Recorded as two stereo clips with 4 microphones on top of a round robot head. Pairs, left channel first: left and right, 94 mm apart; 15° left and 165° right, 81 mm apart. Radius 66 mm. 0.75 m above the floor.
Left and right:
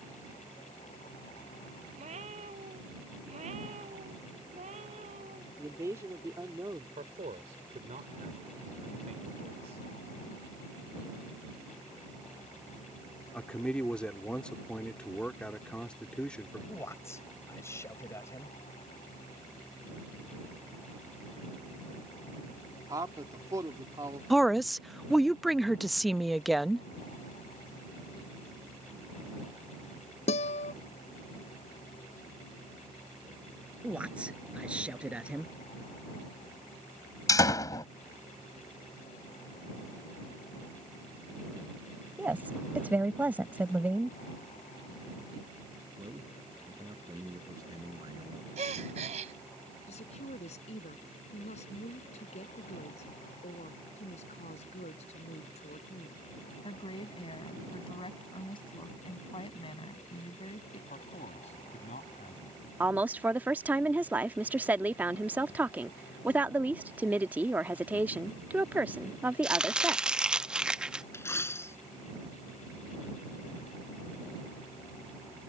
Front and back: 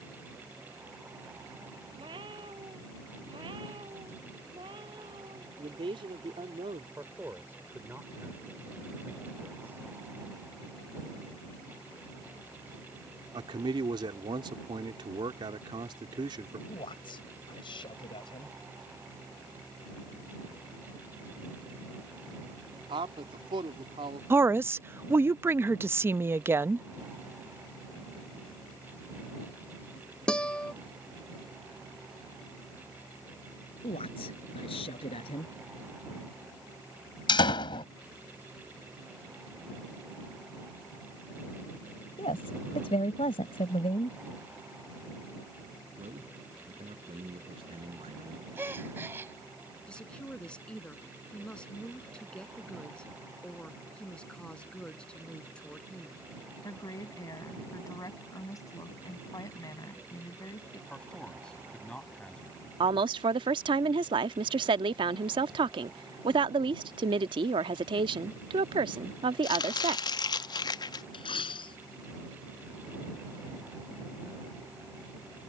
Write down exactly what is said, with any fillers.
The invasion of the unknown for Forrest could not come from any place. A committee was at once appointed to work out a constitution for... What? I shouted at him. Up at the foot of the column... Horace, will you bring her to see me again? What? I shouted at him. Yes, it's very pleasant, said Levine. To secure this, either he must move to get the goods, or he must cause goods to move toward him. Her grave air, her direct, earnest look, and quiet manner made very fit for Horace could not hazard. Almost for the first time in his life, Mister Sedley found himself talking, without the least timidity or hesitation, to a person of the other sex.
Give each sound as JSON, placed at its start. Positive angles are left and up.
{"t": 1.9, "sound": "a cat meowing", "azimuth_deg": -115}
{"t": 5.6, "sound": "a man speaking", "azimuth_deg": -150}
{"t": 7.0, "sound": "a man speaking", "azimuth_deg": -95}
{"t": 13.3, "sound": "a man speaking", "azimuth_deg": 170}
{"t": 16.7, "sound": "a man speaking", "azimuth_deg": 30}
{"t": 22.9, "sound": "a man speaking", "azimuth_deg": -150}
{"t": 24.3, "sound": "a woman speaking", "azimuth_deg": 180}
{"t": 30.3, "sound": "a guitar", "azimuth_deg": 90}
{"t": 33.8, "sound": "a man speaking", "azimuth_deg": -10}
{"t": 37.3, "sound": "a door slam", "azimuth_deg": 35}
{"t": 42.2, "sound": "a woman speaking", "azimuth_deg": -15}
{"t": 46.0, "sound": "a man speaking", "azimuth_deg": -150}
{"t": 48.6, "sound": "a gasp", "azimuth_deg": -95}
{"t": 49.9, "sound": "a woman speaking", "azimuth_deg": 90}
{"t": 56.6, "sound": "a woman speaking", "azimuth_deg": 60}
{"t": 60.9, "sound": "a man speaking", "azimuth_deg": 95}
{"t": 62.8, "sound": "a woman speaking", "azimuth_deg": -165}
{"t": 69.4, "sound": "chopping", "azimuth_deg": -10}
{"t": 71.1, "sound": "a dropped coin", "azimuth_deg": 25}